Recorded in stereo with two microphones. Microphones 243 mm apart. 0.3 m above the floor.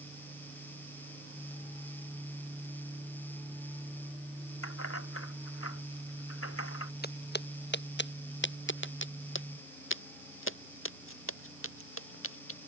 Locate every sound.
4.6 s keys jangling: 65° left (ahead or behind)
7.0 s footsteps: 40° left (ahead or behind); by 12.6 s 65° left (ahead or behind)